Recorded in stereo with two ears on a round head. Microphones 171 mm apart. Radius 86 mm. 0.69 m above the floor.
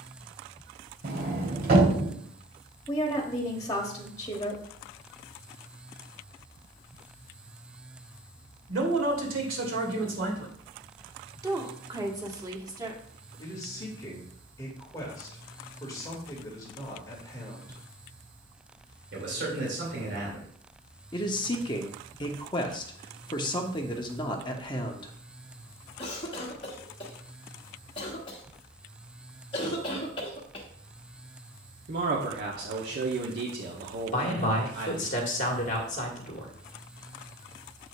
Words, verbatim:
We are not leaving sauce to the tulip. No one ought to take such arguments lightly. Don't, cried Cecily Easter. It is seeking a quest for something that is not at hand. It was certain that something had happened. It is seeking a quest for something that is not at hand. Tomorrow, perhaps, I will show you in detail the whole... By and by, footsteps sounded outside the door.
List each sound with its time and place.
1.0 s a sliding door: 45° right (ahead or behind), 1.2 m
2.9 s a woman speaking: 20° left (ahead or behind), 1.1 m
8.7 s a man speaking: 75° right (ahead or behind), 2.5 m
11.4 s a woman speaking: 20° right (ahead or behind), 1.5 m
13.4 s a man speaking: 20° left (ahead or behind), 2.5 m
19.1 s a man speaking: 65° right (ahead or behind), 2.5 m
21.1 s a man speaking: 25° left (ahead or behind), 1.0 m
26.0 s a cough: 25° left (ahead or behind), 1.3 m
31.9 s a man speaking: 55° right (ahead or behind), 1.1 m
34.1 s a man speaking: 40° left (ahead or behind), 2.0 m